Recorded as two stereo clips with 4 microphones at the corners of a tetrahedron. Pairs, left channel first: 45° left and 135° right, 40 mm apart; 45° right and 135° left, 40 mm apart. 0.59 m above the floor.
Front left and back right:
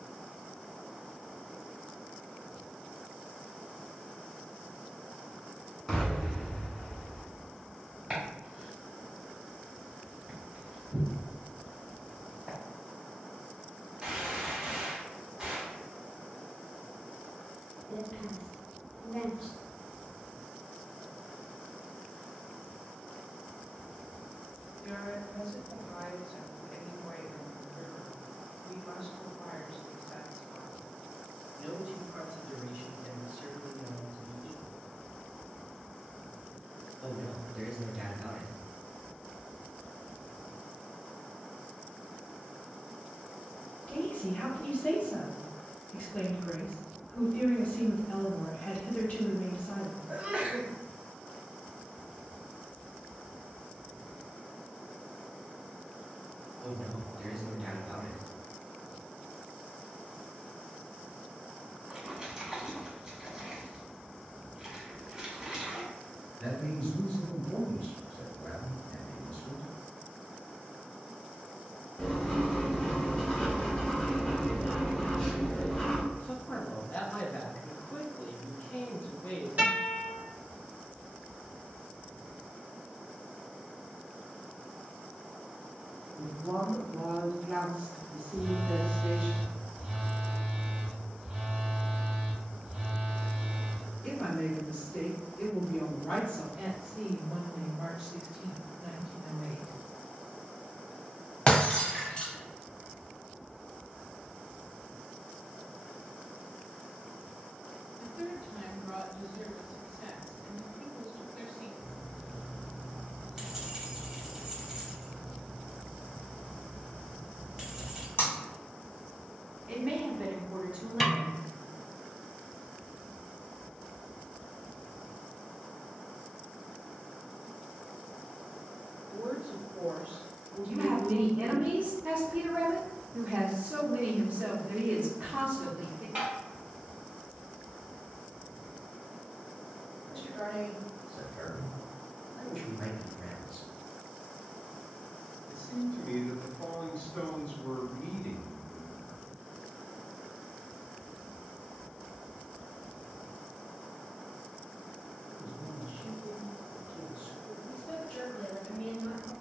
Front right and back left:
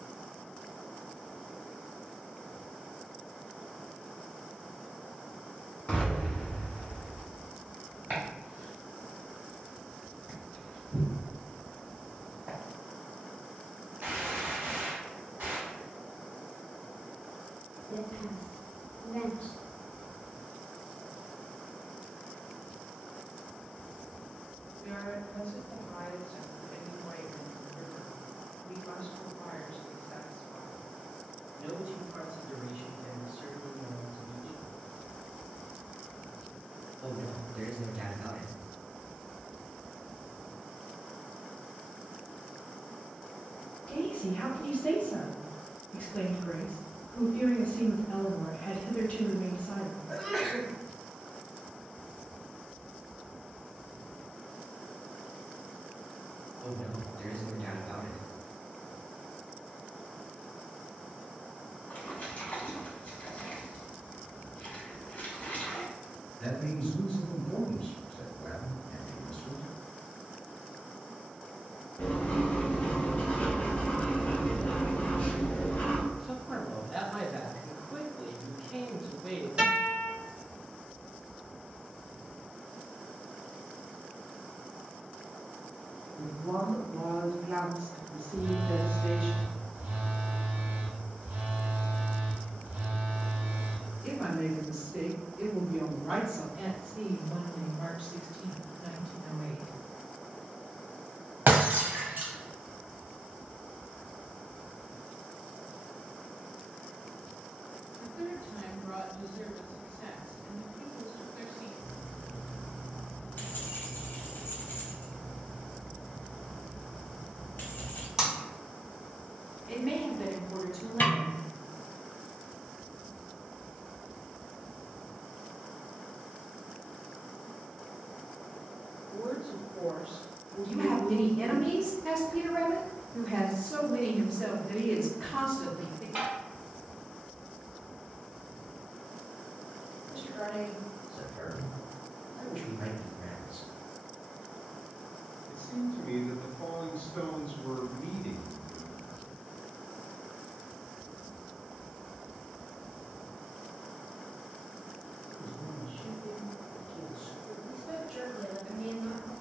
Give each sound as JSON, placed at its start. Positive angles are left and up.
{"t": 5.9, "sound": "an explosion", "azimuth_deg": -40, "distance_m": 1.4}
{"t": 8.1, "sound": "chopping", "azimuth_deg": 155, "distance_m": 1.6}
{"t": 14.0, "sound": "a gunshot", "azimuth_deg": 160, "distance_m": 1.0}
{"t": 17.9, "sound": "a woman speaking", "azimuth_deg": -5, "distance_m": 0.8}
{"t": 24.8, "sound": "a woman speaking", "azimuth_deg": -30, "distance_m": 1.0}
{"t": 31.6, "sound": "a man speaking", "azimuth_deg": -165, "distance_m": 2.0}
{"t": 37.0, "sound": "a man speaking", "azimuth_deg": 135, "distance_m": 0.7}
{"t": 43.9, "sound": "a woman speaking", "azimuth_deg": 5, "distance_m": 1.2}
{"t": 50.1, "sound": "a sneeze", "azimuth_deg": -130, "distance_m": 0.7}
{"t": 56.6, "sound": "a man speaking", "azimuth_deg": -45, "distance_m": 1.1}
{"t": 61.9, "sound": "a splash", "azimuth_deg": -65, "distance_m": 0.9}
{"t": 66.4, "sound": "a man speaking", "azimuth_deg": -5, "distance_m": 1.6}
{"t": 72.0, "sound": "writing", "azimuth_deg": -25, "distance_m": 0.8}
{"t": 76.1, "sound": "a man speaking", "azimuth_deg": 45, "distance_m": 0.8}
{"t": 79.6, "sound": "a guitar", "azimuth_deg": -175, "distance_m": 1.7}
{"t": 86.2, "sound": "a woman speaking", "azimuth_deg": 160, "distance_m": 1.8}
{"t": 88.3, "sound": "a phone buzzing", "azimuth_deg": 150, "distance_m": 1.0}
{"t": 94.0, "sound": "a woman speaking", "azimuth_deg": 65, "distance_m": 1.1}
{"t": 96.5, "sound": "a woman speaking", "azimuth_deg": 155, "distance_m": 1.3}
{"t": 101.5, "sound": "breaking glass", "azimuth_deg": 110, "distance_m": 0.8}
{"t": 108.0, "sound": "a woman speaking", "azimuth_deg": 150, "distance_m": 2.0}
{"t": 111.8, "sound": "keys jangling", "azimuth_deg": -55, "distance_m": 0.7}
{"t": 118.2, "sound": "breaking glass", "azimuth_deg": 60, "distance_m": 1.1}
{"t": 119.7, "sound": "a woman speaking", "azimuth_deg": -140, "distance_m": 0.7}
{"t": 121.0, "sound": "a snare drum", "azimuth_deg": -45, "distance_m": 0.6}
{"t": 129.1, "sound": "a woman speaking", "azimuth_deg": 180, "distance_m": 1.5}
{"t": 130.6, "sound": "a woman speaking", "azimuth_deg": -145, "distance_m": 0.7}
{"t": 136.2, "sound": "tapping", "azimuth_deg": 175, "distance_m": 1.8}
{"t": 140.1, "sound": "a man speaking", "azimuth_deg": 115, "distance_m": 1.3}
{"t": 145.5, "sound": "a man speaking", "azimuth_deg": 0, "distance_m": 1.1}
{"t": 155.3, "sound": "a man speaking", "azimuth_deg": -100, "distance_m": 0.7}
{"t": 157.7, "sound": "a woman speaking", "azimuth_deg": 70, "distance_m": 0.6}